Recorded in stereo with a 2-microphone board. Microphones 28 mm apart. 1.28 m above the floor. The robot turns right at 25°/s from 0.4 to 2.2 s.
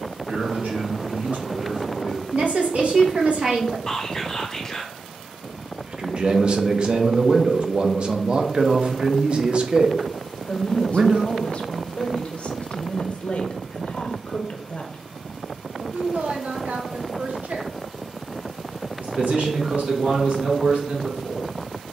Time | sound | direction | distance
0.3 | a man speaking | 105° right | 1.4 m
2.3 | a woman speaking | 55° right (ahead or behind) | 1.0 m
3.9 | whispering | 20° left (ahead or behind) | 0.8 m
5.8 | a man speaking | 40° right (ahead or behind) | 0.6 m
10.5 | a woman speaking | 45° left (ahead or behind) | 0.7 m
15.8 | a woman speaking | 70° right (ahead or behind) | 0.8 m
19.0 | a man speaking | 70° right (ahead or behind) | 1.0 m